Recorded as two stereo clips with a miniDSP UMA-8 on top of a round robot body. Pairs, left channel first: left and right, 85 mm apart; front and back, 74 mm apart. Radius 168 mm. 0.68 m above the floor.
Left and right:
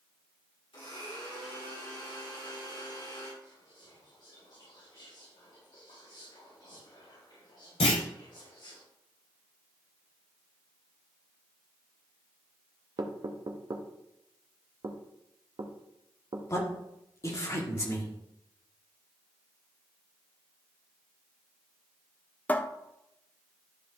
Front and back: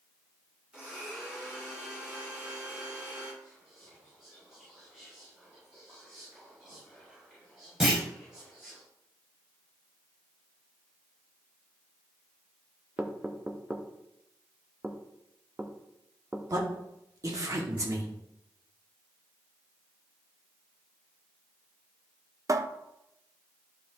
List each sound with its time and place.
0.7 s a blender: 105° left, 4.5 m
3.4 s whispering: 95° left, 4 m
7.8 s a clunk: 95° left, 0.8 m
13.0 s knocking: 115° right, 1.0 m
16.5 s a man speaking: 140° left, 1.9 m
22.5 s a cupboard door: 160° left, 0.7 m